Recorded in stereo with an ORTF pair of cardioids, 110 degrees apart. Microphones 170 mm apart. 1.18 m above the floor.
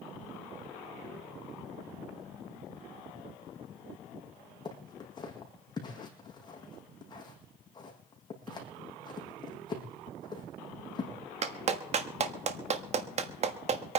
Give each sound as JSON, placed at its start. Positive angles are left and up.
{"t": 4.7, "sound": "footsteps", "azimuth_deg": 25, "distance_m": 4.0}
{"t": 11.4, "sound": "a clap", "azimuth_deg": -40, "distance_m": 1.4}